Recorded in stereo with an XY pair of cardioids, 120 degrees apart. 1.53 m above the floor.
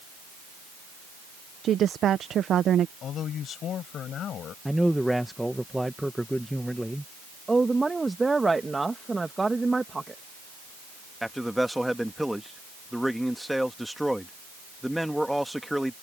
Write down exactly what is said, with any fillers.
She dispatched her father in a... Although you swore for an hour. I know the rascal, replied Perker good-humoredly. Oh, the money was there right enough, and I've got it in my pocket. After the vessel had been pillaged, the rigging and sails destroyed, the men were all securely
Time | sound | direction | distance
1.6 | a woman speaking | 50° right | ?
3.0 | a man speaking | 55° left | ?
4.7 | a man speaking | straight ahead | ?
7.5 | a woman speaking | 15° right | ?
11.2 | a man speaking | straight ahead | ?